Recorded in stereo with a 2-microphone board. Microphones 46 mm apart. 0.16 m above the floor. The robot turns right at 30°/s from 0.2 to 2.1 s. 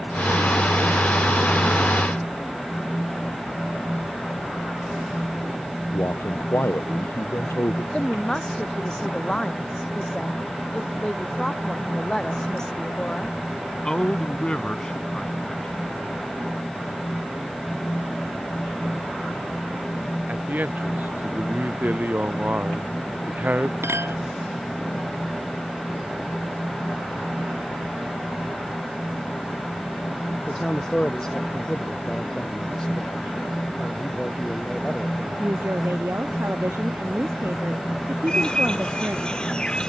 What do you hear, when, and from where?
5.9 s a man speaking: 65° left (ahead or behind)
7.9 s a woman speaking: 15° left (ahead or behind)
13.8 s a man speaking: 20° left (ahead or behind)
20.3 s a man speaking: 40° right (ahead or behind)
23.8 s a clink: 70° right (ahead or behind)
30.4 s a man speaking: 15° left (ahead or behind)
35.4 s a woman speaking: 65° right (ahead or behind)
38.3 s a bird: 20° left (ahead or behind)